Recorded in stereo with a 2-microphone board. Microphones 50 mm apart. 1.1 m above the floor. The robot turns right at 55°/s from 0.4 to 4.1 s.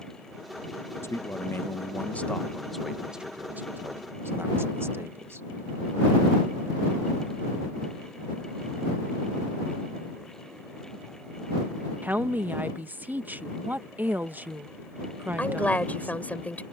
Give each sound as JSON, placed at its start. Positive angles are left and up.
{"t": 1.0, "sound": "a man speaking", "azimuth_deg": 80}
{"t": 12.0, "sound": "a woman speaking", "side_deg": -35}
{"t": 15.4, "sound": "a woman speaking", "side_deg": 30}